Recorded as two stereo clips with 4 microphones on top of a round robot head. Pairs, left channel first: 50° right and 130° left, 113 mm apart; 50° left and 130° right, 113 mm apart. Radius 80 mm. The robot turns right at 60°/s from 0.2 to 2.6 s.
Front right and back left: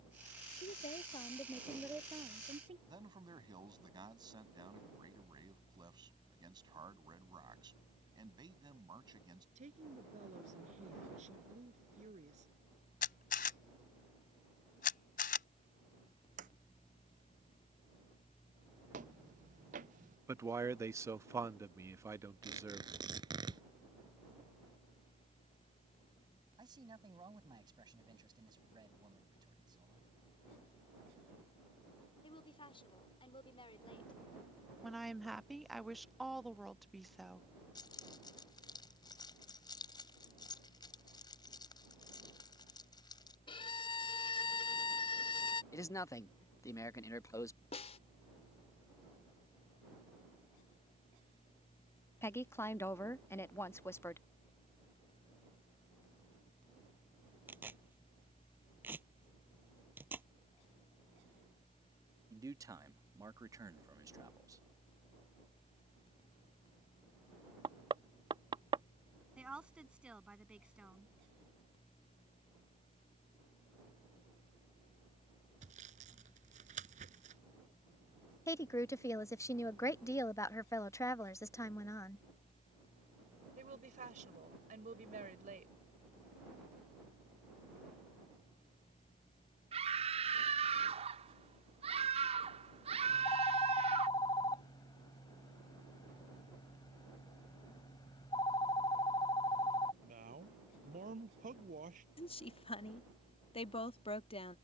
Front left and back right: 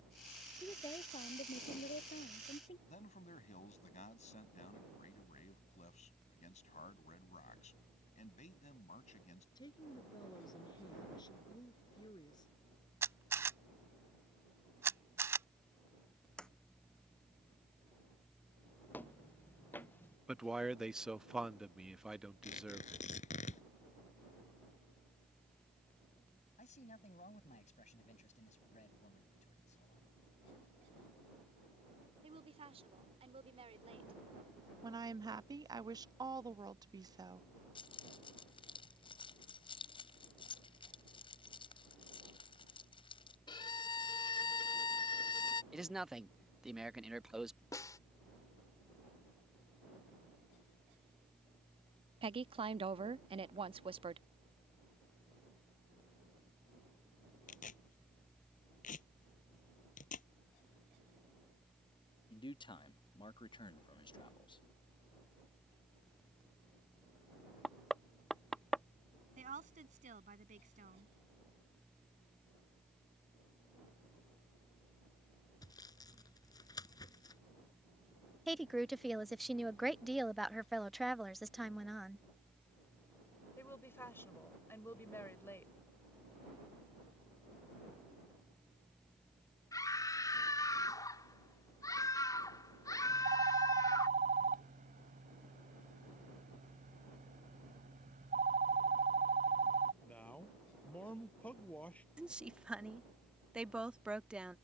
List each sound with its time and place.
0.6 s a woman speaking: 25° right; by 2.8 s 95° left
2.9 s a man speaking: 75° left
9.6 s a woman speaking: 105° left
13.0 s a camera shutter: 60° right
16.4 s a sliding door: 135° left
18.9 s footsteps: 125° left
20.3 s a man speaking: 150° left
22.4 s tearing paper: 75° left
26.6 s a man speaking: 75° left
32.2 s a woman speaking: 95° right
34.8 s a woman speaking: 140° right
37.8 s keys jangling: 5° left
43.5 s a violin: straight ahead
45.7 s a man speaking: 50° right
47.7 s a snare drum: 15° right
52.2 s a woman speaking: 115° right
57.5 s tearing paper: 55° left
62.3 s a man speaking: 80° left
67.6 s knocking: 135° left
69.4 s a woman speaking: 150° right
75.6 s sawing: 110° left
78.5 s a woman speaking: 40° right
83.6 s a woman speaking: 120° left
89.7 s a scream: 110° left
93.1 s a phone ringing: 110° right
100.0 s a man speaking: 130° left
102.2 s a woman speaking: 50° right